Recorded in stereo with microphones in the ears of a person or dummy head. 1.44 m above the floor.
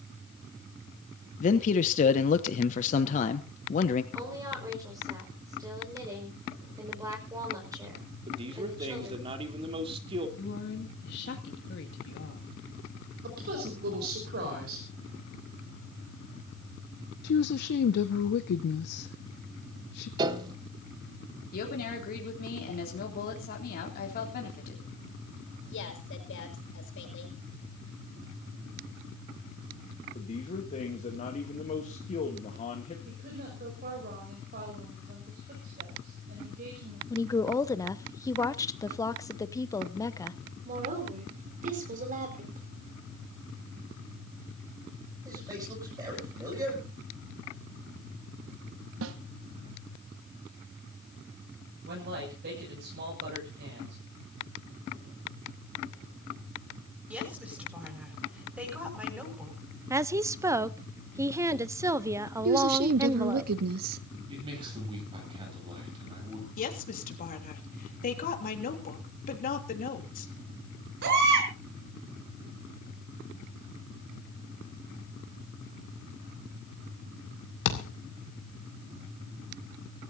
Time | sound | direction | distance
1.4 | a man speaking | 45° left (ahead or behind) | 1.0 m
4.1 | a woman speaking | 20° right (ahead or behind) | 5.5 m
8.3 | a man speaking | 25° right (ahead or behind) | 3 m
10.4 | a woman speaking | 65° left (ahead or behind) | 2 m
13.2 | a woman speaking | 50° right (ahead or behind) | 5 m
17.2 | a woman speaking | 60° left (ahead or behind) | 0.8 m
20.2 | a piano | 20° right (ahead or behind) | 1.1 m
21.5 | a woman speaking | 50° left (ahead or behind) | 3.5 m
25.6 | a woman speaking | 75° left (ahead or behind) | 5.5 m
30.1 | a man speaking | 40° left (ahead or behind) | 2.5 m
33.0 | a woman speaking | 45° right (ahead or behind) | 6 m
37.1 | a woman speaking | 15° left (ahead or behind) | 1.1 m
40.6 | a woman speaking | 45° right (ahead or behind) | 5 m
45.2 | a man speaking | 20° right (ahead or behind) | 9 m
49.0 | a snare drum | 75° right (ahead or behind) | 1.5 m
51.9 | a man speaking | 60° right (ahead or behind) | 7.5 m
57.1 | a woman speaking | 10° right (ahead or behind) | 8 m
59.9 | a woman speaking | 15° right (ahead or behind) | 0.7 m
62.5 | a woman speaking | 55° right (ahead or behind) | 0.8 m
64.3 | a man speaking | 25° right (ahead or behind) | 10 m
66.6 | a woman speaking | 45° left (ahead or behind) | 3 m
71.0 | a baby crying | 70° right (ahead or behind) | 5.5 m
77.7 | a thud | 75° left (ahead or behind) | 2.5 m